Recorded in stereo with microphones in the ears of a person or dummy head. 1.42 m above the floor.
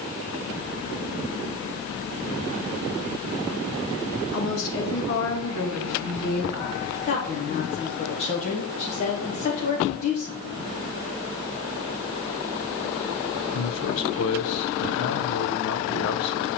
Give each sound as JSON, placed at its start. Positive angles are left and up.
{"t": 4.3, "sound": "a woman speaking", "side_deg": 70, "distance_m": 2.0}
{"t": 7.1, "sound": "a woman speaking", "side_deg": 40, "distance_m": 1.3}
{"t": 13.5, "sound": "a man speaking", "side_deg": 70, "distance_m": 0.8}